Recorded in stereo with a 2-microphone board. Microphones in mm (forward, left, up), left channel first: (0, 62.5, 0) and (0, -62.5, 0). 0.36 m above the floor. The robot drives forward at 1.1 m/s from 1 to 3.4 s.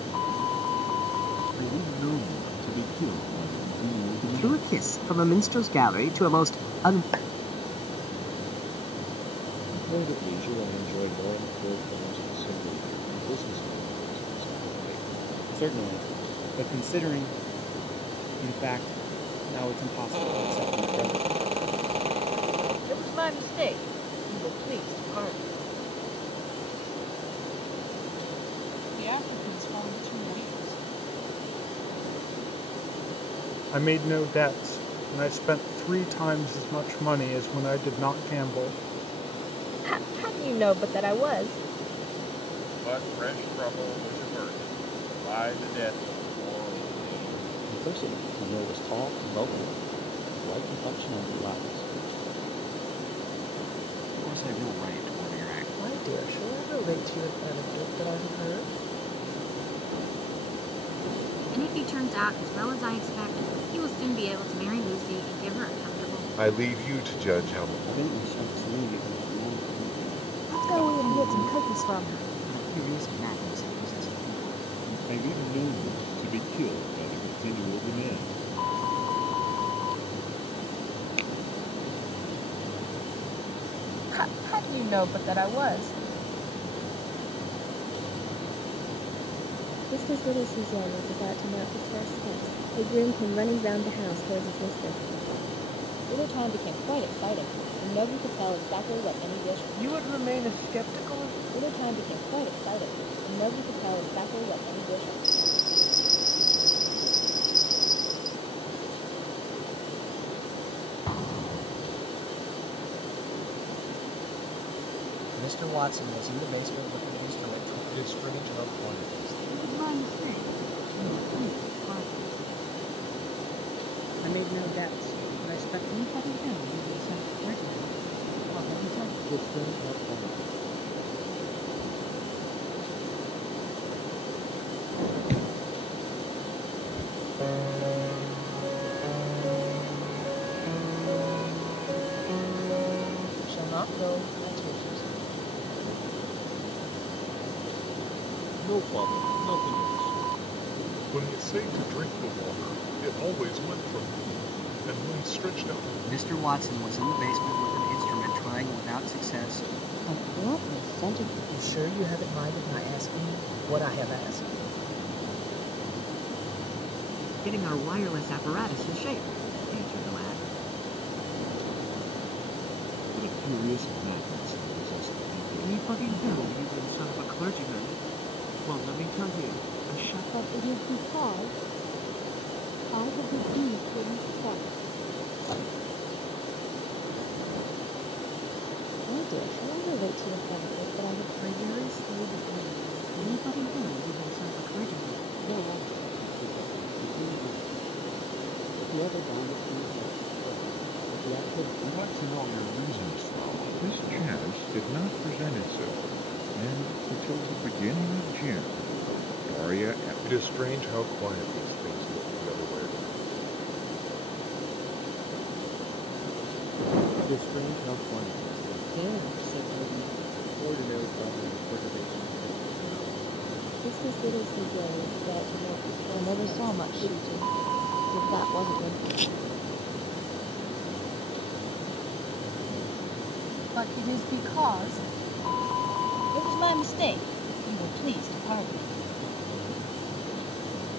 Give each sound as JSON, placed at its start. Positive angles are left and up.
{"t": 1.6, "sound": "a man speaking", "side_deg": 35}
{"t": 4.2, "sound": "a man speaking", "side_deg": 30}
{"t": 7.1, "sound": "a clap", "side_deg": -25}
{"t": 9.7, "sound": "a man speaking", "side_deg": 70}
{"t": 15.6, "sound": "a man speaking", "side_deg": 20}
{"t": 20.1, "sound": "a squeak", "side_deg": -60}
{"t": 22.9, "sound": "a woman speaking", "side_deg": -15}
{"t": 29.0, "sound": "a woman speaking", "side_deg": 65}
{"t": 33.7, "sound": "a man speaking", "side_deg": 25}
{"t": 39.8, "sound": "a woman speaking", "side_deg": -5}
{"t": 42.8, "sound": "a man speaking", "side_deg": 20}
{"t": 47.7, "sound": "a man speaking", "side_deg": 40}
{"t": 54.2, "sound": "a man speaking", "side_deg": -15}
{"t": 55.8, "sound": "a woman speaking", "side_deg": 30}
{"t": 61.5, "sound": "a woman speaking", "side_deg": 0}
{"t": 66.4, "sound": "a man speaking", "side_deg": 0}
{"t": 67.9, "sound": "a man speaking", "side_deg": 65}
{"t": 70.5, "sound": "a woman speaking", "side_deg": 30}
{"t": 72.5, "sound": "a man speaking", "side_deg": 30}
{"t": 75.1, "sound": "a man speaking", "side_deg": 80}
{"t": 81.2, "sound": "a finger snap", "side_deg": -55}
{"t": 84.1, "sound": "a woman speaking", "side_deg": -30}
{"t": 89.9, "sound": "a woman speaking", "side_deg": 25}
{"t": 96.1, "sound": "a woman speaking", "side_deg": 55}
{"t": 99.8, "sound": "a woman speaking", "side_deg": -15}
{"t": 101.5, "sound": "a woman speaking", "side_deg": 85}
{"t": 105.2, "sound": "a bell", "side_deg": 30}
{"t": 111.1, "sound": "an explosion", "side_deg": 45}
{"t": 115.4, "sound": "a man speaking", "side_deg": -45}
{"t": 117.9, "sound": "a man speaking", "side_deg": 45}
{"t": 119.5, "sound": "a woman speaking", "side_deg": -30}
{"t": 124.2, "sound": "a man speaking", "side_deg": 35}
{"t": 125.9, "sound": "a woman speaking", "side_deg": -5}
{"t": 129.2, "sound": "a man speaking", "side_deg": 25}
{"t": 131.8, "sound": "a thud", "side_deg": -85}
{"t": 137.4, "sound": "a piano", "side_deg": -25}
{"t": 143.4, "sound": "a woman speaking", "side_deg": 45}
{"t": 148.6, "sound": "a man speaking", "side_deg": 55}
{"t": 151.1, "sound": "a man speaking", "side_deg": -5}
{"t": 156.1, "sound": "a man speaking", "side_deg": 10}
{"t": 160.1, "sound": "a woman speaking", "side_deg": 35}
{"t": 161.5, "sound": "a man speaking", "side_deg": -35}
{"t": 167.4, "sound": "a man speaking", "side_deg": 5}
{"t": 173.2, "sound": "a man speaking", "side_deg": -75}
{"t": 175.6, "sound": "a woman speaking", "side_deg": 15}
{"t": 180.3, "sound": "a woman speaking", "side_deg": 70}
{"t": 185.4, "sound": "a microwave", "side_deg": 30}
{"t": 189.1, "sound": "a woman speaking", "side_deg": 80}
{"t": 191.4, "sound": "a woman speaking", "side_deg": -25}
{"t": 193.2, "sound": "a woman speaking", "side_deg": -10}
{"t": 195.4, "sound": "a man speaking", "side_deg": 80}
{"t": 201.8, "sound": "a man speaking", "side_deg": 60}
{"t": 203.8, "sound": "a man speaking", "side_deg": -15}
{"t": 210.2, "sound": "a man speaking", "side_deg": -15}
{"t": 217.2, "sound": "a man speaking", "side_deg": 45}
{"t": 218.9, "sound": "a woman speaking", "side_deg": -50}
{"t": 220.5, "sound": "a man speaking", "side_deg": 35}
{"t": 223.8, "sound": "a woman speaking", "side_deg": 55}
{"t": 226.1, "sound": "a woman speaking", "side_deg": 45}
{"t": 229.1, "sound": "chopping", "side_deg": 85}
{"t": 233.8, "sound": "a woman speaking", "side_deg": -30}
{"t": 236.3, "sound": "a woman speaking", "side_deg": 60}